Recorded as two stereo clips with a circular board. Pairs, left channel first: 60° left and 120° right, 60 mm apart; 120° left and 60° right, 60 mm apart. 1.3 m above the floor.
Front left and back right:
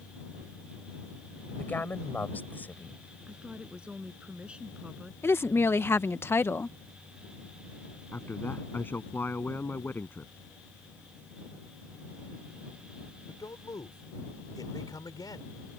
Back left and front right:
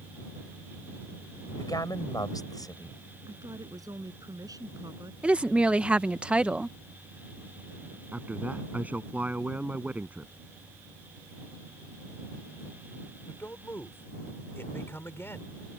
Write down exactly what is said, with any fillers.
The gammon loves the city. I thought it was only permission, Papa. It isn't merely having a title. After that, I shall fly away on my wedding trip. But don't move. It may come again.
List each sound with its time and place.
1.6 s a woman speaking: 120° left
3.3 s a woman speaking: 45° right
5.2 s a woman speaking: 10° left
8.1 s a man speaking: 5° left
13.3 s a man speaking: 70° left